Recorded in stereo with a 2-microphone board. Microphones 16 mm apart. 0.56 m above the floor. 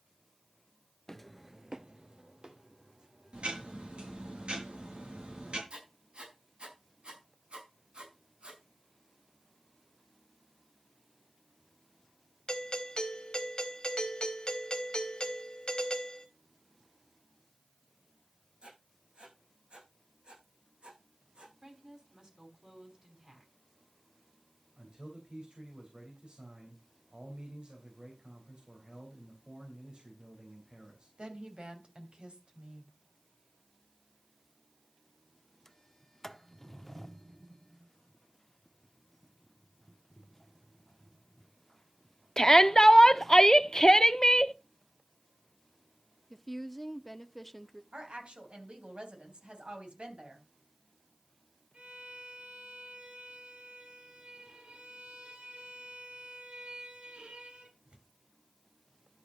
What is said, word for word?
Frankness must go clothed in tact. Until the peace treaty was ready to sign, all meetings of the Great Conference were held in the Foreign Ministry building in Paris. Then he bent and kissed me. Ten dollars? Are you kidding me? Diffusing beneficent. Our actual and legal residence has always been there.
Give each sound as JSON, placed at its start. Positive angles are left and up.
{"t": 1.1, "sound": "footsteps", "side_deg": 35, "distance_m": 0.6}
{"t": 3.3, "sound": "ticking", "side_deg": -85, "distance_m": 5.0}
{"t": 5.7, "sound": "writing", "side_deg": -80, "distance_m": 5.0}
{"t": 12.5, "sound": "a doorbell", "side_deg": 45, "distance_m": 1.6}
{"t": 18.6, "sound": "writing", "side_deg": -75, "distance_m": 7.0}
{"t": 21.6, "sound": "a woman speaking", "side_deg": -40, "distance_m": 3.5}
{"t": 24.8, "sound": "a man speaking", "side_deg": -60, "distance_m": 3.5}
{"t": 31.2, "sound": "a woman speaking", "side_deg": -60, "distance_m": 3.5}
{"t": 35.6, "sound": "a sliding door", "side_deg": 10, "distance_m": 0.7}
{"t": 42.4, "sound": "a shout", "side_deg": 25, "distance_m": 0.7}
{"t": 46.3, "sound": "a woman speaking", "side_deg": 5, "distance_m": 0.8}
{"t": 47.9, "sound": "a woman speaking", "side_deg": -75, "distance_m": 3.0}
{"t": 51.7, "sound": "a violin", "side_deg": -70, "distance_m": 3.5}
{"t": 57.8, "sound": "tearing paper", "side_deg": -85, "distance_m": 6.5}